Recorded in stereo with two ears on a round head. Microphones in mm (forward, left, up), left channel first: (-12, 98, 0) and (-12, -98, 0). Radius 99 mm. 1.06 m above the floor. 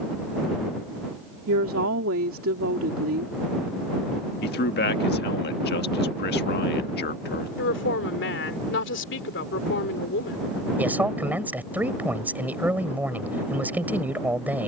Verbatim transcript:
Yours always devotedly. He threw back his helmet just as Chris Ryan jerked her. To reform a man, not to speak about reforming a woman. The assault commenced at three points in the early morning and was continued all day.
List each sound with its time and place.
1.5 s a woman speaking: 60° right (ahead or behind)
4.4 s a man speaking: 50° left (ahead or behind)
7.6 s a woman speaking: 55° left (ahead or behind)
10.8 s a man speaking: 10° right (ahead or behind)